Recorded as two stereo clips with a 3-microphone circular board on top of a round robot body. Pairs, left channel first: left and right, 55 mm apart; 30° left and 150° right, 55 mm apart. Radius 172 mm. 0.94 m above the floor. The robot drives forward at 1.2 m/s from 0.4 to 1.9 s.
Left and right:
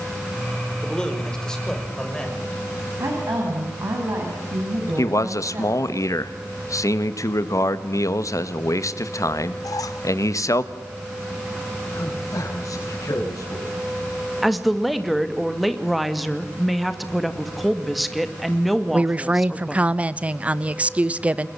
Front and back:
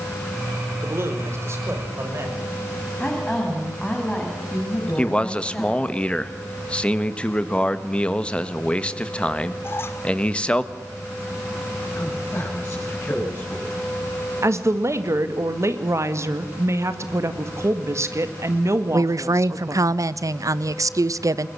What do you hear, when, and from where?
0.8 s a man speaking: 170° left, 5 m
3.0 s a woman speaking: 50° right, 7 m
5.0 s a man speaking: 100° left, 1.7 m
9.6 s a squeak: 80° left, 0.5 m
11.9 s a man speaking: 95° left, 6 m
14.4 s a woman speaking: straight behind, 2 m
18.9 s a woman speaking: 155° right, 1.0 m